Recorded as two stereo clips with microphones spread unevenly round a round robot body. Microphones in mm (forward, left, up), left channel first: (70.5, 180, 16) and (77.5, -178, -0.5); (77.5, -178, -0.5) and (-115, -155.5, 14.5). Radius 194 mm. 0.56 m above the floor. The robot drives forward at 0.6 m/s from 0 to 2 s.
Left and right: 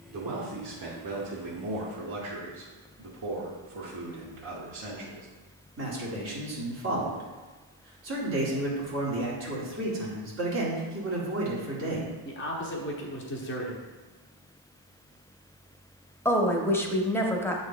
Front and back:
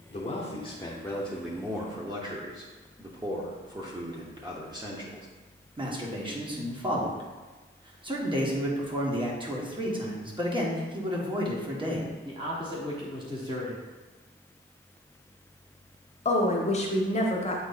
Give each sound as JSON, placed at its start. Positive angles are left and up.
{"t": 0.1, "sound": "a man speaking", "azimuth_deg": -50, "distance_m": 1.3}
{"t": 5.8, "sound": "a man speaking", "azimuth_deg": -125, "distance_m": 1.6}
{"t": 12.2, "sound": "a man speaking", "azimuth_deg": 120, "distance_m": 0.9}
{"t": 16.2, "sound": "a woman speaking", "azimuth_deg": 5, "distance_m": 0.7}